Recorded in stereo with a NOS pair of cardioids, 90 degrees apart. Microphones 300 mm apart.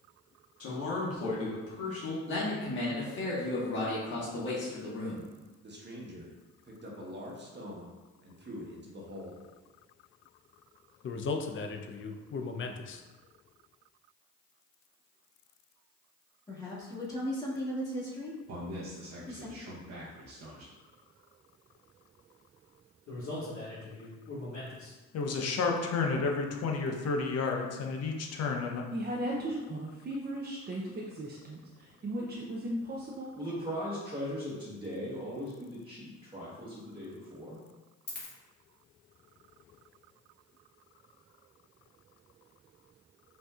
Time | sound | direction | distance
0.6 | a man speaking | 50° left | 1.2 m
2.3 | a man speaking | 40° left | 1.5 m
5.6 | a man speaking | 35° right | 1.1 m
11.0 | a man speaking | 40° left | 0.6 m
16.5 | a woman speaking | 10° left | 1.7 m
18.5 | a man speaking | 65° right | 0.9 m
23.1 | a man speaking | 55° left | 1.4 m
25.1 | a man speaking | 55° left | 0.8 m
28.9 | a woman speaking | 35° right | 0.5 m
33.4 | a man speaking | 15° right | 1.1 m
38.1 | a dropped coin | 35° left | 1.5 m